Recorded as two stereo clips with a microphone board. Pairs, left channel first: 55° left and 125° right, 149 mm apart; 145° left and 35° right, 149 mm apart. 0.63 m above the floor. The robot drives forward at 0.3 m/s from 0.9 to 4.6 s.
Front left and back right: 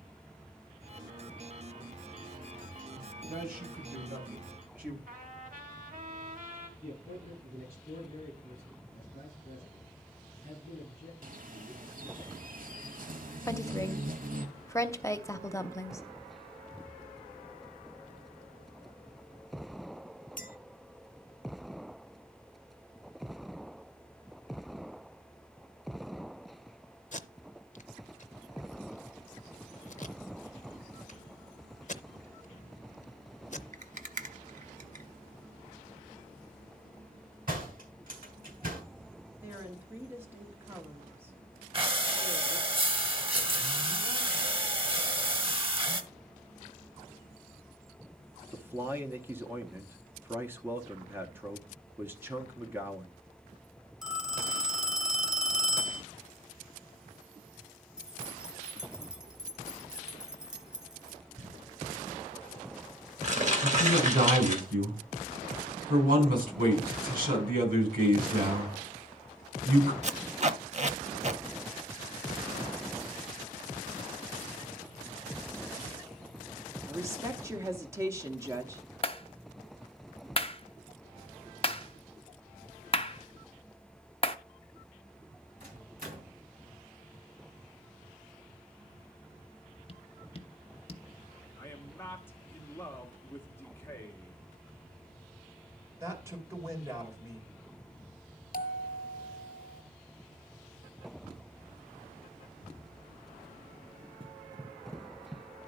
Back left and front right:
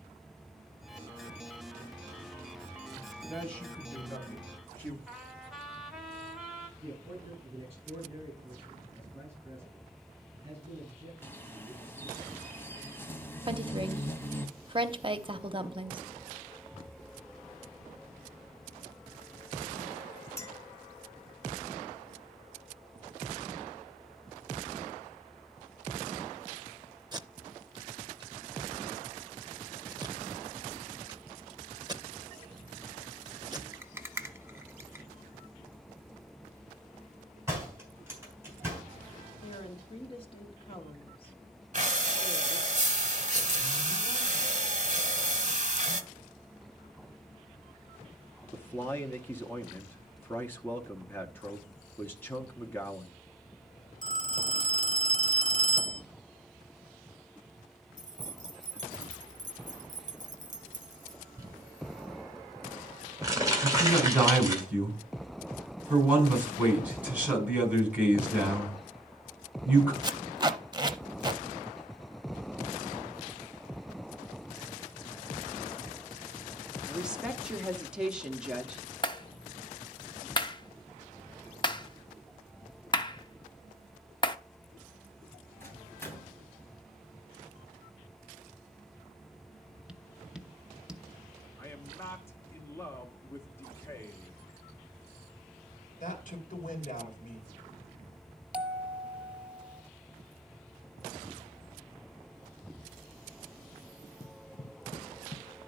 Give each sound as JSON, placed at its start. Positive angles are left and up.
{"t": 3.2, "sound": "a man speaking", "azimuth_deg": -130, "distance_m": 3.0}
{"t": 5.1, "sound": "a trumpet", "azimuth_deg": -125, "distance_m": 1.9}
{"t": 6.8, "sound": "a man speaking", "azimuth_deg": -105, "distance_m": 7.0}
{"t": 11.2, "sound": "a bird", "azimuth_deg": -140, "distance_m": 0.9}
{"t": 13.5, "sound": "a woman speaking", "azimuth_deg": -5, "distance_m": 0.7}
{"t": 20.4, "sound": "a clink", "azimuth_deg": 75, "distance_m": 1.0}
{"t": 27.1, "sound": "tape being pulled", "azimuth_deg": 25, "distance_m": 0.6}
{"t": 33.7, "sound": "a rattle", "azimuth_deg": -105, "distance_m": 0.8}
{"t": 37.5, "sound": "a door slam", "azimuth_deg": -105, "distance_m": 3.5}
{"t": 39.4, "sound": "a woman speaking", "azimuth_deg": 170, "distance_m": 1.3}
{"t": 41.7, "sound": "breathing", "azimuth_deg": -70, "distance_m": 1.1}
{"t": 48.5, "sound": "a man speaking", "azimuth_deg": -170, "distance_m": 0.8}
{"t": 54.0, "sound": "a phone ringing", "azimuth_deg": 150, "distance_m": 1.4}
{"t": 58.0, "sound": "keys jangling", "azimuth_deg": -40, "distance_m": 0.7}
{"t": 61.4, "sound": "crumpling", "azimuth_deg": -100, "distance_m": 2.5}
{"t": 63.6, "sound": "a man speaking", "azimuth_deg": -115, "distance_m": 4.5}
{"t": 70.0, "sound": "tape being pulled", "azimuth_deg": -90, "distance_m": 0.6}
{"t": 76.9, "sound": "a woman speaking", "azimuth_deg": -110, "distance_m": 0.7}
{"t": 79.0, "sound": "a clap", "azimuth_deg": 95, "distance_m": 0.6}
{"t": 85.6, "sound": "a microwave", "azimuth_deg": -140, "distance_m": 2.5}
{"t": 89.9, "sound": "tapping", "azimuth_deg": 45, "distance_m": 0.6}
{"t": 91.6, "sound": "a man speaking", "azimuth_deg": 105, "distance_m": 1.3}
{"t": 96.0, "sound": "a man speaking", "azimuth_deg": 165, "distance_m": 2.5}
{"t": 98.5, "sound": "a bell", "azimuth_deg": 45, "distance_m": 0.8}
{"t": 104.2, "sound": "running footsteps", "azimuth_deg": -150, "distance_m": 0.8}